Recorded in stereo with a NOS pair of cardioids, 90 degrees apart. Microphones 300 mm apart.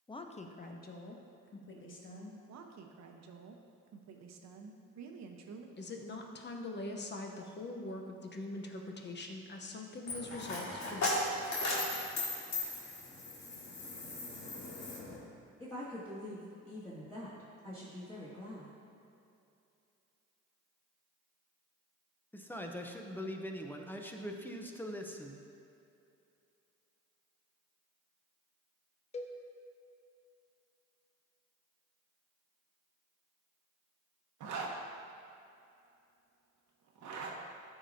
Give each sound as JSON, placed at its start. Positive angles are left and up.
{"t": 0.1, "sound": "a woman speaking", "azimuth_deg": 15, "distance_m": 0.6}
{"t": 2.5, "sound": "a woman speaking", "azimuth_deg": -65, "distance_m": 0.9}
{"t": 5.8, "sound": "a woman speaking", "azimuth_deg": 35, "distance_m": 0.9}
{"t": 10.1, "sound": "a dropped coin", "azimuth_deg": 70, "distance_m": 1.7}
{"t": 15.6, "sound": "a woman speaking", "azimuth_deg": 10, "distance_m": 2.0}
{"t": 22.3, "sound": "a man speaking", "azimuth_deg": 5, "distance_m": 0.7}
{"t": 29.1, "sound": "a cowbell", "azimuth_deg": 20, "distance_m": 0.7}
{"t": 34.4, "sound": "a zipper", "azimuth_deg": -70, "distance_m": 1.1}